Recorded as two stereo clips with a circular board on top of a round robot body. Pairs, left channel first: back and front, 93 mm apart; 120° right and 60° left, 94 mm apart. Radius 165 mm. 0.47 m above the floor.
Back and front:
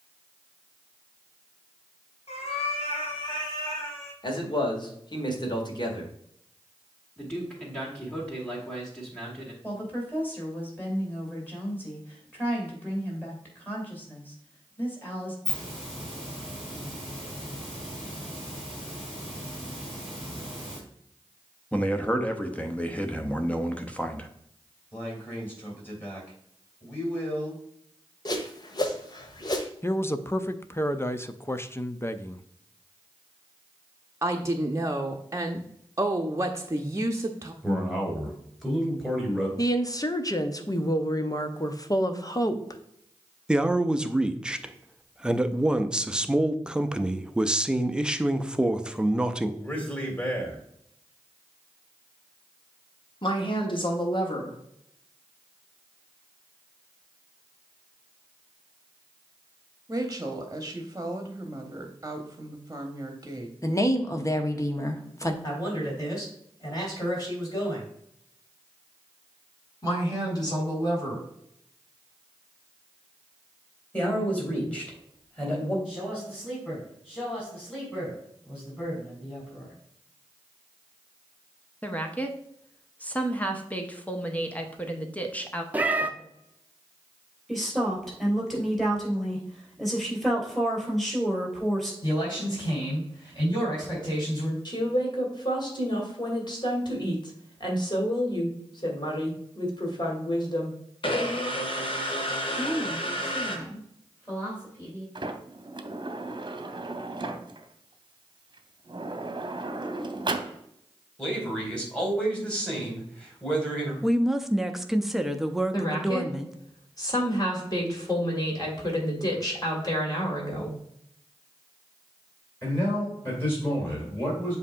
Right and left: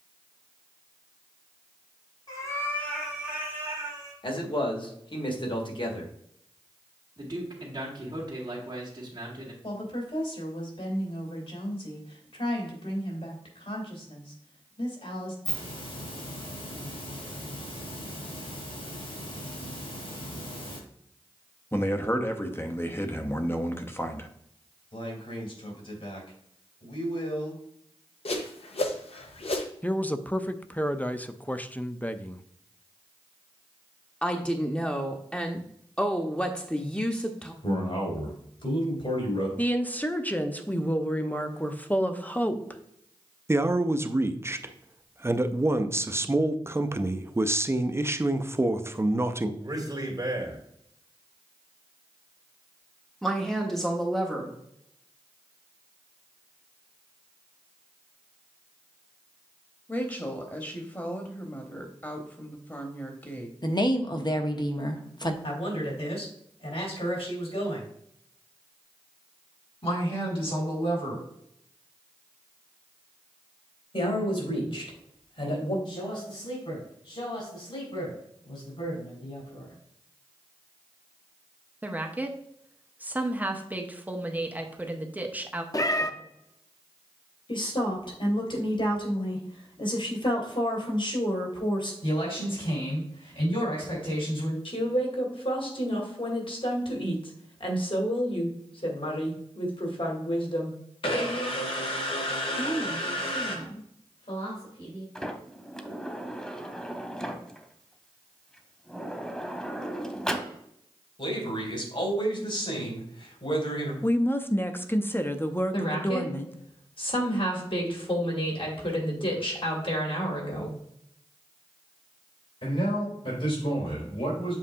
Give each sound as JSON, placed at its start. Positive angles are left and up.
{"t": 2.3, "sound": "a cat meowing", "azimuth_deg": -165, "distance_m": 1.5}
{"t": 4.2, "sound": "a man speaking", "azimuth_deg": -145, "distance_m": 1.8}
{"t": 7.2, "sound": "a man speaking", "azimuth_deg": 105, "distance_m": 2.0}
{"t": 9.6, "sound": "a woman speaking", "azimuth_deg": -110, "distance_m": 3.0}
{"t": 15.4, "sound": "a hiss", "azimuth_deg": -95, "distance_m": 3.0}
{"t": 21.7, "sound": "a man speaking", "azimuth_deg": -125, "distance_m": 1.1}
{"t": 24.9, "sound": "a man speaking", "azimuth_deg": -110, "distance_m": 3.5}
{"t": 28.2, "sound": "a whoosh", "azimuth_deg": -130, "distance_m": 0.8}
{"t": 29.8, "sound": "a man speaking", "azimuth_deg": -170, "distance_m": 0.7}
{"t": 34.2, "sound": "a woman speaking", "azimuth_deg": -45, "distance_m": 0.8}
{"t": 37.6, "sound": "a man speaking", "azimuth_deg": -95, "distance_m": 3.0}
{"t": 39.6, "sound": "a woman speaking", "azimuth_deg": 180, "distance_m": 0.9}
{"t": 43.5, "sound": "a man speaking", "azimuth_deg": 70, "distance_m": 0.8}
{"t": 49.6, "sound": "a man speaking", "azimuth_deg": 105, "distance_m": 2.5}
{"t": 53.2, "sound": "a woman speaking", "azimuth_deg": 155, "distance_m": 1.2}
{"t": 59.9, "sound": "a woman speaking", "azimuth_deg": -65, "distance_m": 1.1}
{"t": 63.6, "sound": "a woman speaking", "azimuth_deg": -135, "distance_m": 1.2}
{"t": 65.4, "sound": "a man speaking", "azimuth_deg": -130, "distance_m": 3.5}
{"t": 69.8, "sound": "a woman speaking", "azimuth_deg": -135, "distance_m": 4.0}
{"t": 73.9, "sound": "a man speaking", "azimuth_deg": -105, "distance_m": 3.0}
{"t": 75.8, "sound": "a man speaking", "azimuth_deg": -100, "distance_m": 3.0}
{"t": 81.8, "sound": "a woman speaking", "azimuth_deg": 120, "distance_m": 1.3}
{"t": 85.7, "sound": "a cat meowing", "azimuth_deg": -75, "distance_m": 0.7}
{"t": 87.5, "sound": "a woman speaking", "azimuth_deg": -95, "distance_m": 3.5}
{"t": 92.0, "sound": "a man speaking", "azimuth_deg": -135, "distance_m": 3.5}
{"t": 94.7, "sound": "a woman speaking", "azimuth_deg": -140, "distance_m": 2.5}
{"t": 101.0, "sound": "a blender", "azimuth_deg": -145, "distance_m": 1.1}
{"t": 102.6, "sound": "a woman speaking", "azimuth_deg": -115, "distance_m": 3.5}
{"t": 105.2, "sound": "a sliding door", "azimuth_deg": -40, "distance_m": 0.9}
{"t": 111.2, "sound": "a man speaking", "azimuth_deg": -100, "distance_m": 2.5}
{"t": 114.0, "sound": "a woman speaking", "azimuth_deg": -85, "distance_m": 0.9}
{"t": 115.7, "sound": "a woman speaking", "azimuth_deg": -135, "distance_m": 2.5}
{"t": 122.6, "sound": "a man speaking", "azimuth_deg": -115, "distance_m": 3.5}